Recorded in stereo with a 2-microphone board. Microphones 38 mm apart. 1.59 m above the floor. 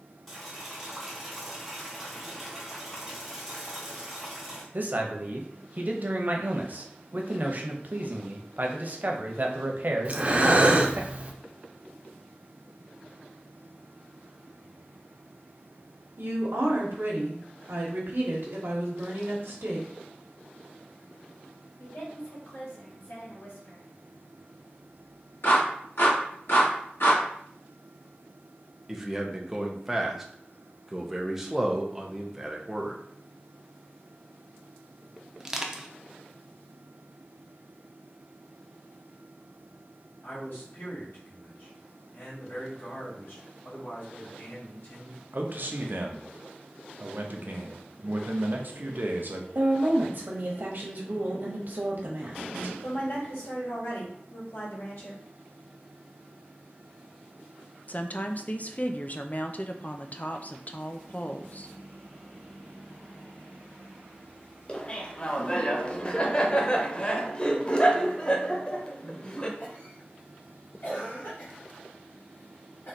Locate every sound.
0.3 s boiling: centre (ahead or behind), 1.8 m
4.7 s a man speaking: 45° right (ahead or behind), 0.9 m
10.1 s breathing: 35° right (ahead or behind), 0.6 m
16.2 s a woman speaking: 65° right (ahead or behind), 1.1 m
21.8 s a woman speaking: 80° left, 2.5 m
25.4 s a clap: 80° left, 2.5 m
28.9 s a man speaking: 5° right (ahead or behind), 0.9 m
35.4 s crushing: 10° right (ahead or behind), 0.6 m
40.2 s a man speaking: 80° left, 2.5 m
45.3 s a man speaking: 55° right (ahead or behind), 0.8 m
49.5 s a woman speaking: 60° right (ahead or behind), 1.0 m
52.8 s a woman speaking: 70° left (ahead or behind), 2.5 m
57.9 s a woman speaking: 40° left (ahead or behind), 0.5 m
64.7 s laughter: 25° left (ahead or behind), 0.9 m
69.6 s a cough: 60° left (ahead or behind), 1.1 m